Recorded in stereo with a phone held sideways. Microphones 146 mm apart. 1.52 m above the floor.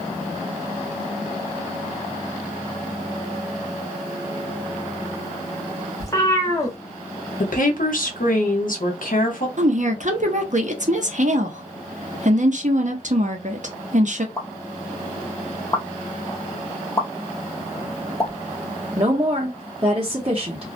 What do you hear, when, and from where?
6.0 s a cat meowing: 20° left (ahead or behind), 0.8 m
7.4 s a woman speaking: 70° left (ahead or behind), 0.9 m
9.6 s a woman speaking: 60° right (ahead or behind), 0.6 m
14.4 s a pop: 25° left (ahead or behind), 0.6 m
19.0 s a woman speaking: 35° right (ahead or behind), 0.7 m